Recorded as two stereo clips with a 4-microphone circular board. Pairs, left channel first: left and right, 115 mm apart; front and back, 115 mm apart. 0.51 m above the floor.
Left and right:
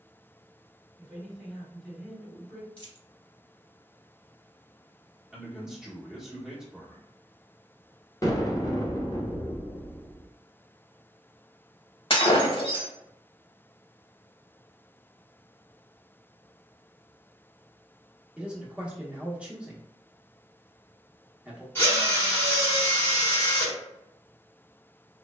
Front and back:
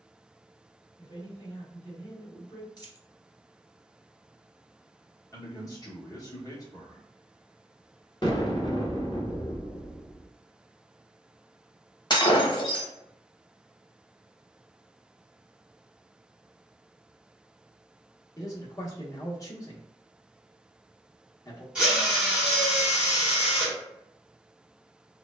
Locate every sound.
1.0 s a man speaking: straight ahead, 1.3 m
2.8 s a dropped coin: 50° left, 0.8 m
5.3 s a man speaking: 10° right, 1.0 m
8.2 s an explosion: 40° left, 0.8 m
12.1 s breaking glass: 50° left, 0.8 m
18.4 s a man speaking: 20° right, 0.8 m
21.8 s a drill: 110° left, 1.4 m